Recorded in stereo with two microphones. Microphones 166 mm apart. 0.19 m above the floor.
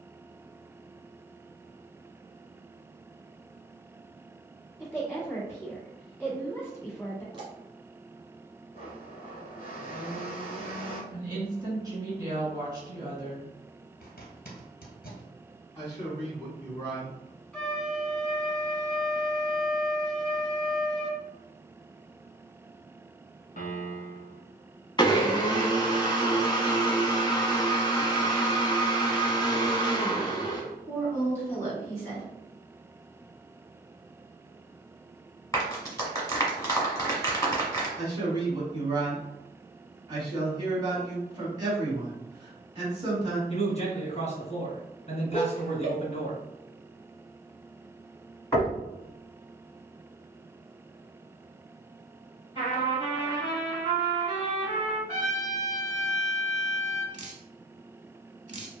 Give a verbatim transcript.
If they ever appear, it must be for a... An instant Jimmy Dale watched the other. I shall read what you write. Poor old Philip, he said. I shall read what you write. I shall hear about you from everyone. And sometimes... He moved gently across the floor, and then glanced toward the open door.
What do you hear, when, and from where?
4.8 s a woman speaking: 15° left (ahead or behind), 1.0 m
7.3 s a pop: 30° right (ahead or behind), 1.3 m
8.7 s a blender: 55° left (ahead or behind), 0.7 m
11.1 s a woman speaking: 25° right (ahead or behind), 1.6 m
14.0 s a zipper: 65° left (ahead or behind), 1.3 m
15.8 s a man speaking: 20° left (ahead or behind), 1.7 m
17.5 s a flute: 5° left (ahead or behind), 0.7 m
23.6 s a piano: 55° left (ahead or behind), 0.6 m
25.0 s a blender: 30° left (ahead or behind), 0.6 m
30.9 s a woman speaking: 15° left (ahead or behind), 1.6 m
35.5 s a clap: 20° left (ahead or behind), 1.2 m
38.0 s a man speaking: 25° right (ahead or behind), 1.2 m
43.5 s a man speaking: 40° left (ahead or behind), 1.7 m
45.3 s laughter: 40° right (ahead or behind), 1.5 m
48.5 s knocking: 25° left (ahead or behind), 1.0 m
52.5 s a trumpet: 35° left (ahead or behind), 1.9 m
55.1 s a trumpet: 15° left (ahead or behind), 1.9 m
57.1 s dripping: 45° right (ahead or behind), 0.6 m